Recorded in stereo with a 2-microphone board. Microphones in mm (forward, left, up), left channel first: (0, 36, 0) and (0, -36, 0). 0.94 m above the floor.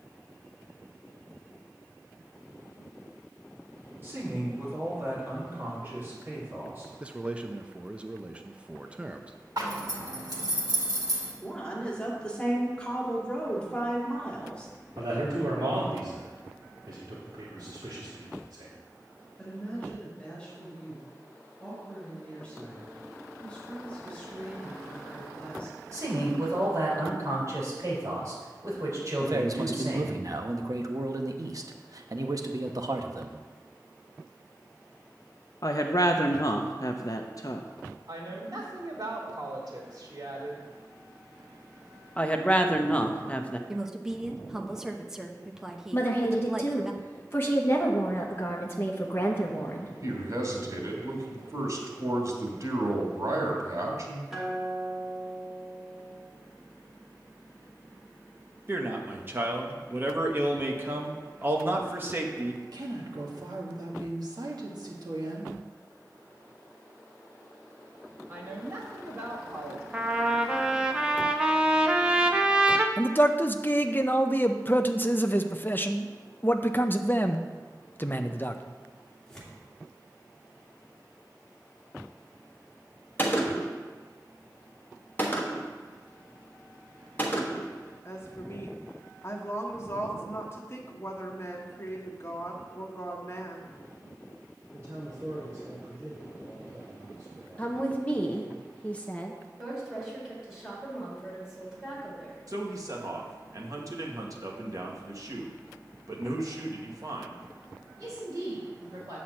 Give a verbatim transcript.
Singing with all that unconscious pathos. This relation, therefore, is a relation of four terms. One is up the same cobbled road five miles. But the other two are mollies, as you took the paper suspiciously, you would say. But imagine a bashful youth, awkward and nearsighted, whose friends restrain him. Singing with all that unconscious pathos with which children do must be living now in the great world in the East, and he wished to be at the heart of them. I had rather not have that tone. I know nothing about politics, she added. I had rather not have that. Your most obedient, humble servant, sir, replied he. Mother hated it too, for she had never worn out the garments made for Grandfather Warren. You hesitated, looking first towards the dear old briar patch. Fear not, my child. Whatever ill may come, I'll not forsake thee. Cannot go far without being sighted, citoyen. I know nothing about politics. And the doctor's gig and all the appurtenances of his profession, what becomes of them? Demanded the doctor. As for me, I've long resolved not to think whether man created God or God man. The town authorities have predicted all that. Come with me, he said. George Thresher kept a shop in Montford and sold tobacco there. So he set off, and hunted and hunted up and down for the shoe, but no shoe did he find. Yes, indeed, replied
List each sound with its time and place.
4.0 s a man speaking: 30° right (ahead or behind), 3 m
7.0 s a man speaking: 15° right (ahead or behind), 0.6 m
9.6 s a zipper: 70° right (ahead or behind), 2.0 m
11.4 s a woman speaking: 15° left (ahead or behind), 2 m
15.0 s a man speaking: 60° right (ahead or behind), 2 m
19.4 s a woman speaking: 10° left (ahead or behind), 4.5 m
25.9 s a man speaking: 45° right (ahead or behind), 3.5 m
29.2 s a man speaking: 55° right (ahead or behind), 0.9 m
35.6 s a woman speaking: 50° left (ahead or behind), 0.6 m
38.1 s a woman speaking: 70° right (ahead or behind), 2.5 m
42.2 s a woman speaking: 20° left (ahead or behind), 0.8 m
43.7 s a woman speaking: 10° right (ahead or behind), 0.8 m
45.9 s a woman speaking: 30° left (ahead or behind), 1.1 m
50.0 s a man speaking: 55° right (ahead or behind), 2.5 m
54.3 s a guitar: 5° right (ahead or behind), 2.5 m
58.7 s a man speaking: 30° right (ahead or behind), 1.2 m
62.6 s a woman speaking: 65° right (ahead or behind), 1.7 m
68.3 s a woman speaking: 40° right (ahead or behind), 1.5 m
69.9 s a trumpet: 15° right (ahead or behind), 0.7 m
73.0 s a man speaking: 25° left (ahead or behind), 0.5 m
79.3 s tearing paper: 5° left (ahead or behind), 2 m
83.2 s a gunshot: 30° left (ahead or behind), 1.3 m
88.0 s a woman speaking: 40° left (ahead or behind), 1.4 m
94.7 s a man speaking: 35° right (ahead or behind), 2.5 m
97.6 s a woman speaking: 20° left (ahead or behind), 0.8 m
99.6 s a woman speaking: 5° right (ahead or behind), 4 m
102.5 s a man speaking: 55° right (ahead or behind), 1.5 m
108.0 s a woman speaking: 45° right (ahead or behind), 3 m